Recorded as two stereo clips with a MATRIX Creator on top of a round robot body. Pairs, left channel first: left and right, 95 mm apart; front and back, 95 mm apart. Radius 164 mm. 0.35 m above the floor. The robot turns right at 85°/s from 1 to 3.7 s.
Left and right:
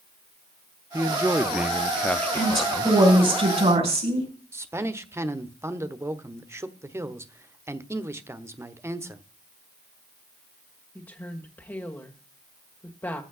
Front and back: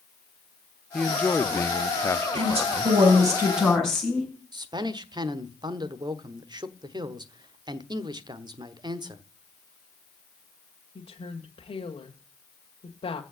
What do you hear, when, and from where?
0.9 s a man speaking: 75° right, 0.8 m; by 3.0 s 90° left, 0.8 m
2.4 s a woman speaking: 160° left, 4.5 m; by 4.3 s 85° right, 4.5 m
4.5 s a man speaking: 150° right, 1.3 m
10.9 s a woman speaking: 20° left, 1.8 m